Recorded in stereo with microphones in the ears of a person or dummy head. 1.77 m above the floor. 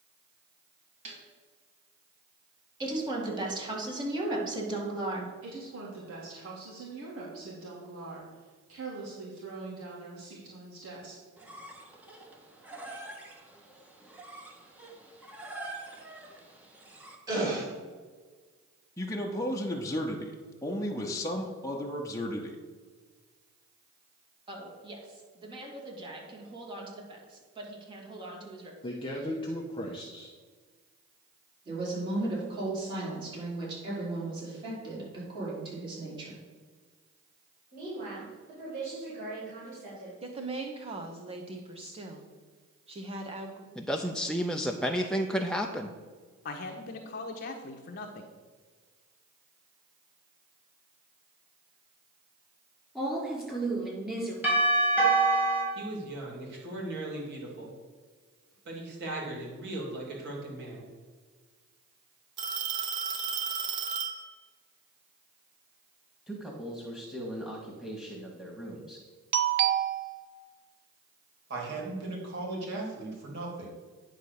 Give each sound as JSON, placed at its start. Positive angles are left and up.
{"t": 1.1, "sound": "a snare drum", "side_deg": -40, "distance_m": 3.0}
{"t": 2.8, "sound": "a woman speaking", "side_deg": -20, "distance_m": 2.5}
{"t": 5.4, "sound": "a woman speaking", "side_deg": -85, "distance_m": 2.5}
{"t": 11.4, "sound": "a squeak", "side_deg": -5, "distance_m": 1.3}
{"t": 17.3, "sound": "a gasp", "side_deg": -20, "distance_m": 3.0}
{"t": 19.0, "sound": "a man speaking", "side_deg": 20, "distance_m": 0.8}
{"t": 24.5, "sound": "a woman speaking", "side_deg": -25, "distance_m": 2.5}
{"t": 28.8, "sound": "a man speaking", "side_deg": 25, "distance_m": 0.8}
{"t": 31.6, "sound": "a woman speaking", "side_deg": -25, "distance_m": 4.5}
{"t": 37.7, "sound": "a woman speaking", "side_deg": -50, "distance_m": 4.0}
{"t": 40.2, "sound": "a woman speaking", "side_deg": -30, "distance_m": 1.1}
{"t": 43.8, "sound": "a man speaking", "side_deg": 5, "distance_m": 0.5}
{"t": 46.5, "sound": "a man speaking", "side_deg": 50, "distance_m": 1.1}
{"t": 53.0, "sound": "a woman speaking", "side_deg": -5, "distance_m": 4.5}
{"t": 54.4, "sound": "a doorbell", "side_deg": -10, "distance_m": 4.0}
{"t": 55.8, "sound": "a man speaking", "side_deg": -65, "distance_m": 3.5}
{"t": 62.4, "sound": "a phone ringing", "side_deg": -25, "distance_m": 1.4}
{"t": 66.3, "sound": "a man speaking", "side_deg": -10, "distance_m": 1.8}
{"t": 69.3, "sound": "a doorbell", "side_deg": -65, "distance_m": 0.7}
{"t": 71.5, "sound": "a man speaking", "side_deg": -70, "distance_m": 3.0}